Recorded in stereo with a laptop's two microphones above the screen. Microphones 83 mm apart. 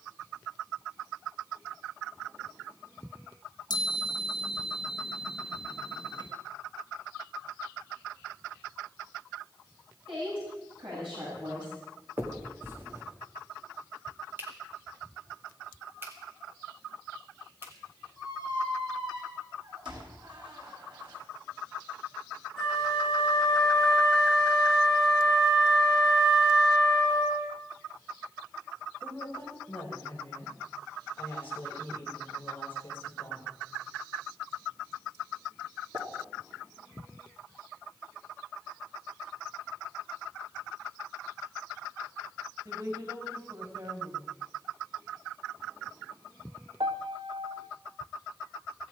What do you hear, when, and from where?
3.7 s a chime: 55° left (ahead or behind), 1.1 m
10.1 s a woman speaking: 85° right, 9.5 m
12.2 s a finger snap: 25° right (ahead or behind), 1.8 m
18.2 s a squeak: 65° right (ahead or behind), 5 m
22.6 s a flute: 5° left (ahead or behind), 7.5 m
29.0 s a woman speaking: 25° left (ahead or behind), 5 m
35.9 s a pop: 70° right (ahead or behind), 6.5 m
42.6 s a woman speaking: 50° right (ahead or behind), 6 m
46.8 s a piano: 75° right (ahead or behind), 0.6 m